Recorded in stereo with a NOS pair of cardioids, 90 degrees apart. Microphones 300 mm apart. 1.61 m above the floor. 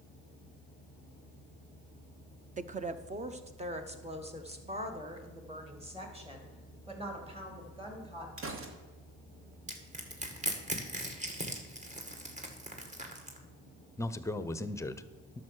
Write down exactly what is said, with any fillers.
They could have forced their explosives farther in the burning section, but not a pound of gun cotton. Not a girl was injured,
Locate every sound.
2.6 s a woman speaking: 25° right, 0.7 m; by 8.3 s 20° right, 4 m
8.4 s a gunshot: 45° right, 1.7 m
9.7 s crushing: 25° right, 2.0 m
14.0 s a man speaking: 10° left, 0.7 m